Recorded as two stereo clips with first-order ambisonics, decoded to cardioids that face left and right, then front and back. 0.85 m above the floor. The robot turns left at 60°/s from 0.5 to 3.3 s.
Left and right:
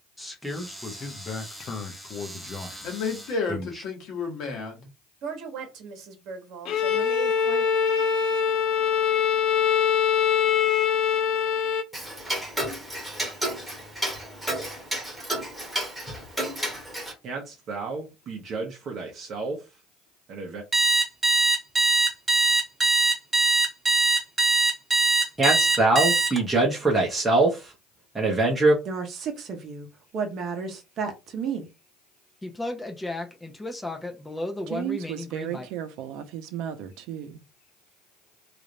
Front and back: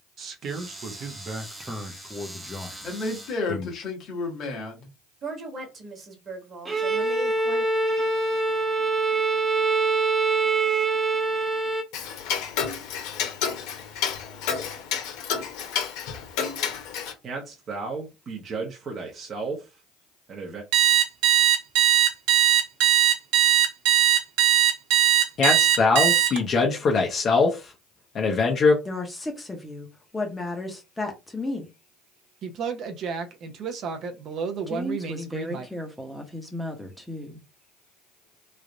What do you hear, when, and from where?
0.2 s a man speaking: 175° right, 0.7 m; by 3.8 s 15° left, 0.7 m
2.8 s a man speaking: 80° left, 1.4 m; by 4.9 s 50° left, 1.4 m
5.2 s a woman speaking: 120° right, 1.2 m
6.7 s a violin: 105° left, 0.5 m
11.9 s ticking: 5° right, 0.8 m
17.2 s a man speaking: 125° right, 0.8 m
20.7 s an alarm clock: 165° right, 0.8 m
25.4 s a man speaking: 20° right, 0.8 m
28.9 s a woman speaking: 75° right, 0.8 m
32.4 s a woman speaking: 170° left, 0.6 m
34.7 s a woman speaking: 90° right, 0.7 m